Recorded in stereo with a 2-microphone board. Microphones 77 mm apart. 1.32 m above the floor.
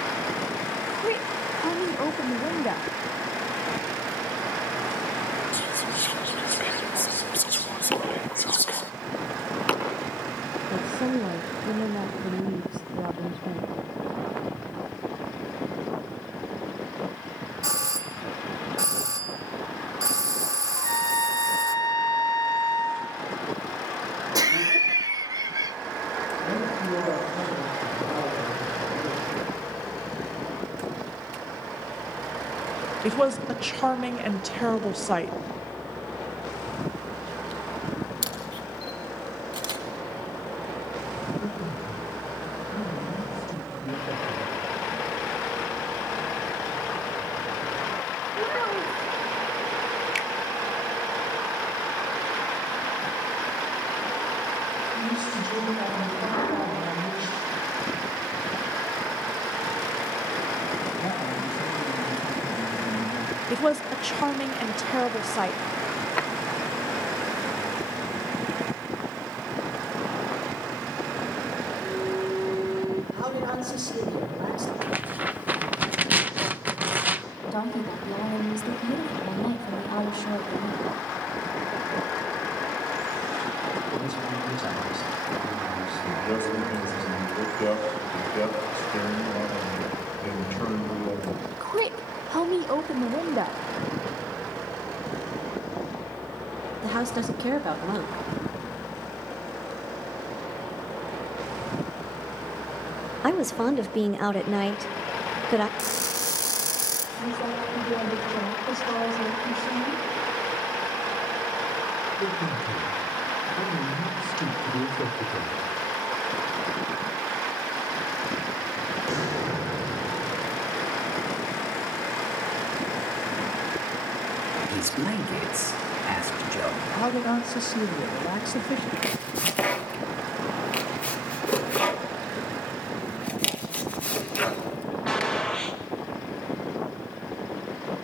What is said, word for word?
Quick, help me open the window. Like sunlight coming out the leaves, Robin's went. It was a charming and terrible sight. It was a charming and terrible sight. How did Aunt Cecilia last night? Donkey got the island was the beautiful one night from the outer shore of the river. Quick! Help me open the window. The house doesn't care about Monk. I was fond of being out at night, but I... Is that the end of Jack as far as I'm concerned? His blankets, asked Joe. How did Aunt Cecilia relax the fishing?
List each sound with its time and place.
0.9 s a woman speaking: 35° left (ahead or behind), 0.7 m
5.5 s whispering: 25° left (ahead or behind), 0.7 m
7.9 s chopping: 15° left (ahead or behind), 4.5 m
10.7 s a woman speaking: 75° right (ahead or behind), 0.8 m
17.6 s a doorbell: 50° right (ahead or behind), 1.1 m
20.8 s a trumpet: 65° left (ahead or behind), 3 m
24.4 s laughter: 55° right (ahead or behind), 0.6 m
26.4 s a man speaking: 40° right (ahead or behind), 9.5 m
33.0 s a woman speaking: 5° right (ahead or behind), 1.1 m
38.2 s a camera shutter: 85° right, 2.5 m
41.4 s a man speaking: 50° left (ahead or behind), 4 m
48.4 s a child speaking: 20° left (ahead or behind), 1.2 m
50.1 s a finger snap: 5° right (ahead or behind), 2 m
55.0 s a woman speaking: 75° right (ahead or behind), 7.5 m
56.3 s a clunk: 55° left (ahead or behind), 3.5 m
61.0 s a man speaking: 80° left, 8.5 m
63.5 s a woman speaking: 5° left (ahead or behind), 0.6 m
66.2 s a drawer: 20° left (ahead or behind), 0.5 m
71.8 s a violin: 50° right (ahead or behind), 3 m
73.1 s a man speaking: 80° right, 4 m
74.8 s tearing paper: 25° right (ahead or behind), 0.8 m
77.5 s a woman speaking: 70° left (ahead or behind), 2.5 m
84.0 s a man speaking: 10° right (ahead or behind), 9.5 m
86.0 s a man speaking: 25° left (ahead or behind), 6 m
91.6 s a woman speaking: 60° right (ahead or behind), 0.7 m
96.8 s a woman speaking: 60° right (ahead or behind), 2.0 m
103.2 s a woman speaking: centre (ahead or behind), 0.8 m
105.8 s crushing: 60° left (ahead or behind), 2.5 m
107.2 s a woman speaking: 60° left (ahead or behind), 5 m
112.2 s a man speaking: 85° left, 3.5 m
119.1 s an explosion: 50° right (ahead or behind), 5 m
124.7 s a man speaking: 35° right (ahead or behind), 2 m
126.9 s a man speaking: 80° left, 1.9 m
129.0 s chopping: 20° left (ahead or behind), 1.7 m
135.1 s a gunshot: 10° left (ahead or behind), 2 m